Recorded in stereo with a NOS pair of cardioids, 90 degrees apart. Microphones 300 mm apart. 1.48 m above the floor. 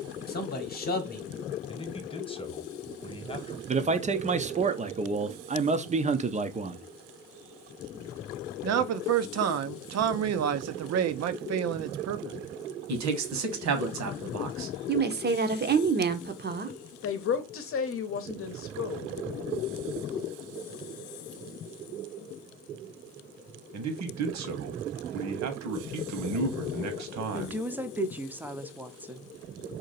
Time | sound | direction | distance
0.3 | a man speaking | 30° left | 1.1 m
1.7 | a man speaking | 20° left | 1.1 m
3.7 | a man speaking | 25° right | 0.5 m
8.6 | a man speaking | 60° right | 0.6 m
12.9 | a man speaking | 65° right | 1.2 m
14.9 | a woman speaking | 35° right | 0.7 m
17.0 | a woman speaking | 45° left | 0.8 m
23.7 | a man speaking | 65° right | 1.2 m
27.3 | a woman speaking | 5° right | 0.6 m